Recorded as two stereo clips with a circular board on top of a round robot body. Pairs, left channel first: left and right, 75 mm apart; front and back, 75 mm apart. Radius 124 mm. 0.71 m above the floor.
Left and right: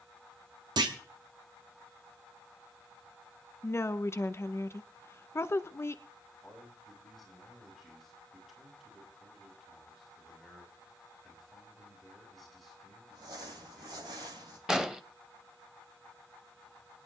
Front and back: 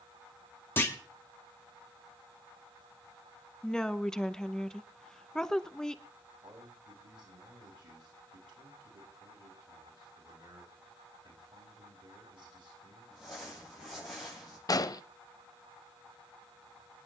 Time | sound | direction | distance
0.8 | a clunk | 60° right | 1.3 m
3.6 | a woman speaking | 75° left | 1.1 m
6.4 | a man speaking | straight behind | 6.5 m
13.1 | crumpling | 90° right | 7.5 m
14.7 | an explosion | 10° right | 1.1 m